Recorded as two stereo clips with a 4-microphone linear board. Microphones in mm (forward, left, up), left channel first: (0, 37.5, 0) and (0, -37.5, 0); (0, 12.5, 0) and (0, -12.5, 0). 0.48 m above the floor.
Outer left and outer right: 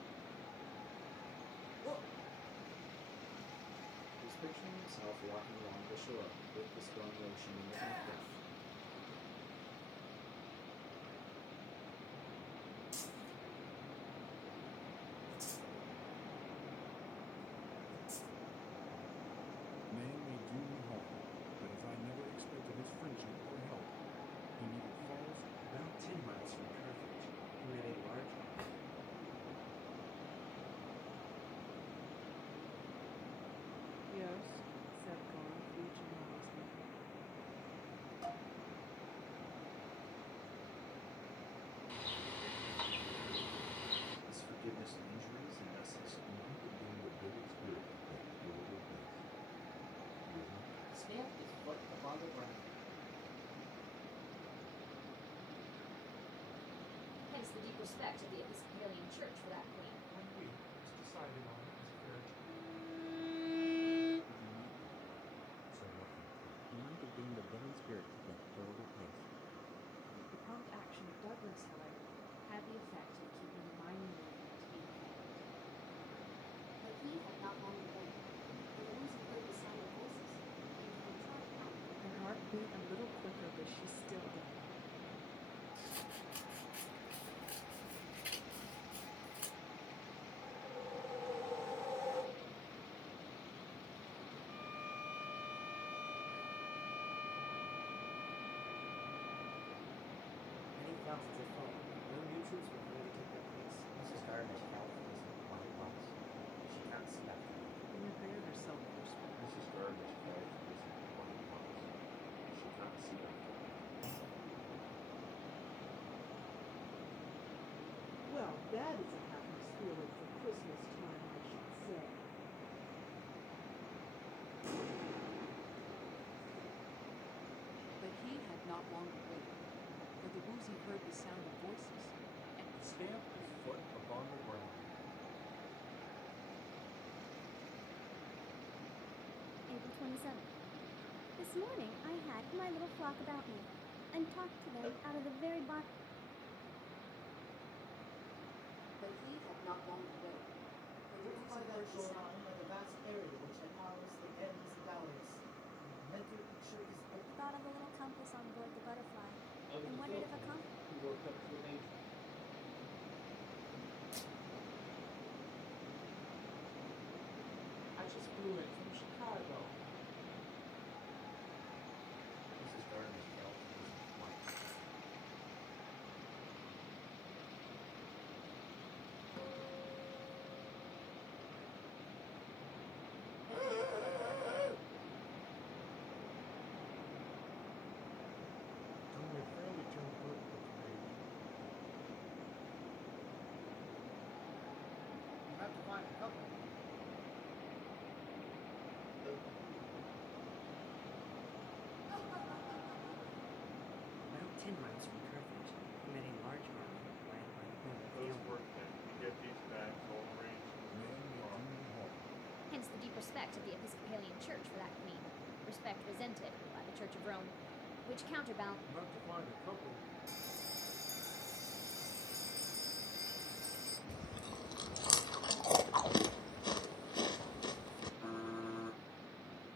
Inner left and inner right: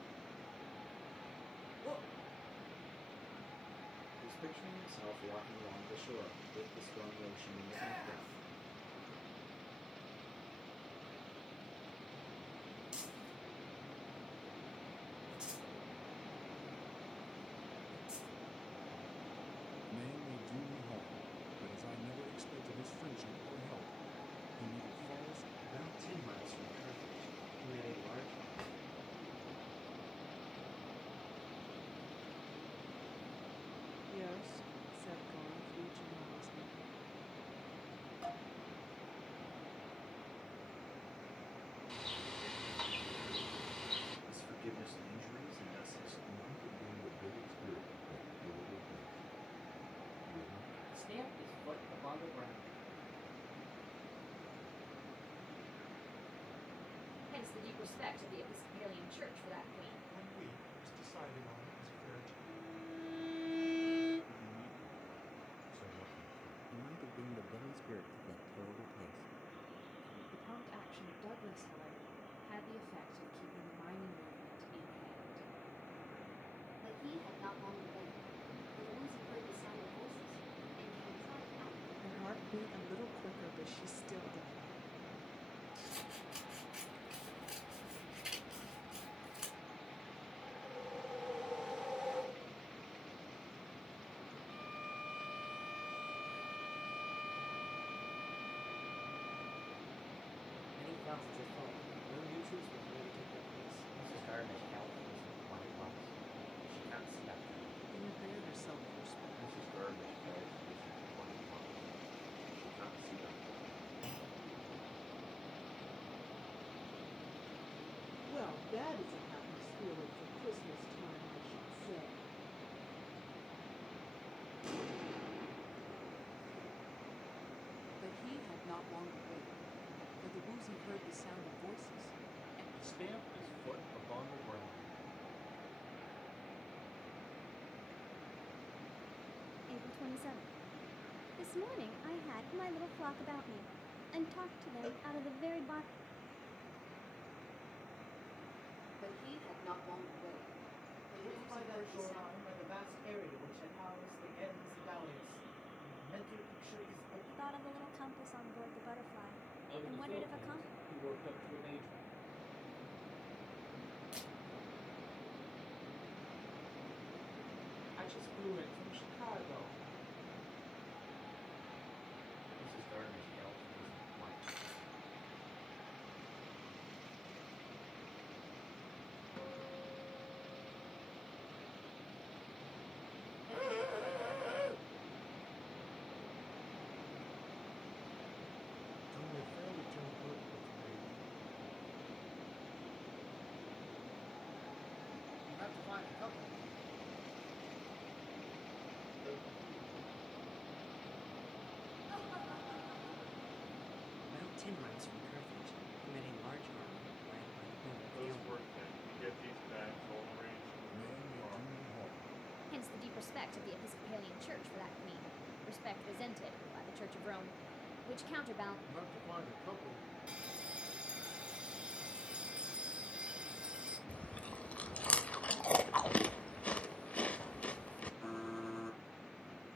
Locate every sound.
1.8 s a shout: 40° left (ahead or behind), 1.8 m
4.2 s a man speaking: 60° right (ahead or behind), 5.5 m
7.6 s a shout: 35° right (ahead or behind), 4.5 m
12.9 s crumpling: 40° right (ahead or behind), 4 m
19.9 s a man speaking: 20° right (ahead or behind), 0.7 m
25.6 s a man speaking: 30° right (ahead or behind), 5 m
28.6 s a drawer: 30° right (ahead or behind), 2 m
34.1 s a woman speaking: 20° right (ahead or behind), 0.7 m
38.2 s dishes clattering: 65° right (ahead or behind), 3.5 m
41.9 s a bird: 20° left (ahead or behind), 2.5 m
44.3 s a man speaking: 65° right (ahead or behind), 5.5 m
46.3 s a man speaking: 65° right (ahead or behind), 4.5 m
50.9 s a man speaking: 55° right (ahead or behind), 5.5 m
57.3 s a woman speaking: 50° right (ahead or behind), 5 m
60.1 s a man speaking: 20° right (ahead or behind), 3.5 m
62.4 s a violin: 20° right (ahead or behind), 5 m
64.3 s a man speaking: 45° left (ahead or behind), 1.3 m
66.7 s a man speaking: 10° right (ahead or behind), 0.7 m
70.3 s a woman speaking: 15° left (ahead or behind), 1.5 m
76.8 s a woman speaking: 65° right (ahead or behind), 4 m
82.0 s a woman speaking: 20° right (ahead or behind), 1.2 m
85.8 s scissors: 25° right (ahead or behind), 6 m
90.4 s a whoosh: 40° right (ahead or behind), 2.5 m
94.5 s a violin: 15° right (ahead or behind), 1.3 m
100.7 s a man speaking: 30° right (ahead or behind), 4.5 m
104.0 s a man speaking: 70° right (ahead or behind), 3.5 m
107.9 s a woman speaking: 15° left (ahead or behind), 0.7 m
109.4 s a man speaking: 80° right, 3.5 m
114.0 s a clunk: 40° right (ahead or behind), 1.1 m
118.2 s a woman speaking: 20° left (ahead or behind), 1.1 m
124.6 s an explosion: 35° right (ahead or behind), 1.6 m
128.0 s a woman speaking: 5° left (ahead or behind), 0.8 m
132.7 s a man speaking: 35° left (ahead or behind), 2.5 m
139.7 s a woman speaking: 25° right (ahead or behind), 0.8 m
144.8 s a cowbell: 20° right (ahead or behind), 0.6 m
149.0 s a woman speaking: 45° left (ahead or behind), 2.5 m
151.2 s a man speaking: 70° right (ahead or behind), 3.5 m
157.3 s a woman speaking: 35° right (ahead or behind), 0.9 m
159.7 s a man speaking: 10° right (ahead or behind), 1.9 m
164.1 s a camera shutter: 40° right (ahead or behind), 4.5 m
168.0 s a woman speaking: 45° right (ahead or behind), 4.5 m
172.6 s a man speaking: 75° right (ahead or behind), 4.5 m
174.4 s cutlery clinking: 40° right (ahead or behind), 1.3 m
179.4 s a guitar: 50° left (ahead or behind), 1.0 m
183.5 s a scream: 75° right (ahead or behind), 3.5 m
189.1 s a man speaking: 10° left (ahead or behind), 2 m
195.5 s a man speaking: 20° right (ahead or behind), 3 m
199.2 s a cowbell: 10° right (ahead or behind), 2.5 m
202.1 s laughter: 50° right (ahead or behind), 4 m
204.3 s a man speaking: 20° right (ahead or behind), 1.2 m
208.1 s a man speaking: 15° left (ahead or behind), 2.5 m
210.9 s a man speaking: 25° left (ahead or behind), 1.6 m
212.7 s a woman speaking: centre (ahead or behind), 0.7 m
218.9 s a man speaking: 30° right (ahead or behind), 0.8 m
220.3 s a bell: 45° right (ahead or behind), 0.9 m
224.1 s chewing: 80° left, 0.7 m
228.2 s typing on a keyboard: 20° left (ahead or behind), 2.5 m